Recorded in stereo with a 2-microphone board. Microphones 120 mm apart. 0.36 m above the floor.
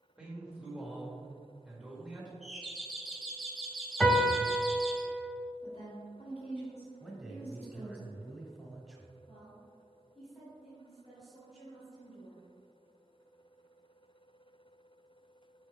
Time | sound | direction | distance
0.2 | a man speaking | 10° right (ahead or behind) | 1.5 m
2.4 | a doorbell | 5° right (ahead or behind) | 1.6 m
4.0 | a piano | 10° left (ahead or behind) | 0.8 m
5.6 | a woman speaking | 60° left (ahead or behind) | 1.8 m
7.0 | a man speaking | 5° right (ahead or behind) | 1.0 m
9.3 | a woman speaking | 5° right (ahead or behind) | 1.8 m